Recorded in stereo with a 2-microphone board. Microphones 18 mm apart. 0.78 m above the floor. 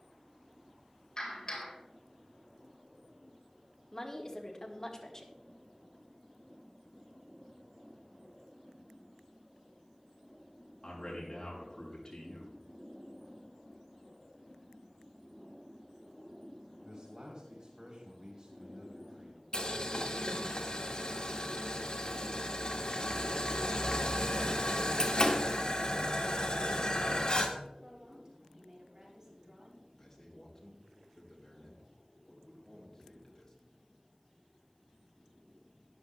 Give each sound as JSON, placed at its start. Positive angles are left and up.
{"t": 1.2, "sound": "a clap", "side_deg": 40, "distance_m": 3.5}
{"t": 3.9, "sound": "a woman speaking", "side_deg": 25, "distance_m": 1.9}
{"t": 10.8, "sound": "a man speaking", "side_deg": 40, "distance_m": 5.0}
{"t": 16.8, "sound": "a man speaking", "side_deg": -60, "distance_m": 2.0}
{"t": 19.5, "sound": "boiling", "side_deg": 50, "distance_m": 1.4}
{"t": 27.8, "sound": "a woman speaking", "side_deg": -40, "distance_m": 4.5}
{"t": 30.0, "sound": "a man speaking", "side_deg": 25, "distance_m": 3.5}